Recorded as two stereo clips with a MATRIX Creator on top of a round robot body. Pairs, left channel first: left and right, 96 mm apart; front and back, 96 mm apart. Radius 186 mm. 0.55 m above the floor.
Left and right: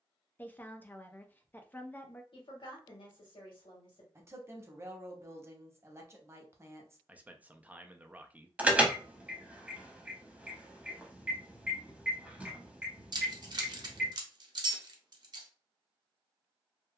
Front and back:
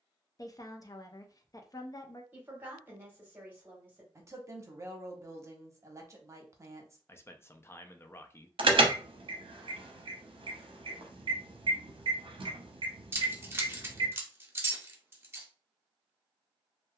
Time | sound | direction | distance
0.4 | a woman speaking | 25° left | 0.7 m
2.3 | a woman speaking | 110° left | 1.5 m
4.2 | a woman speaking | 140° right | 1.0 m
7.1 | a man speaking | 30° right | 0.6 m
8.6 | an alarm | 165° right | 0.7 m
13.1 | keys jangling | 120° right | 0.8 m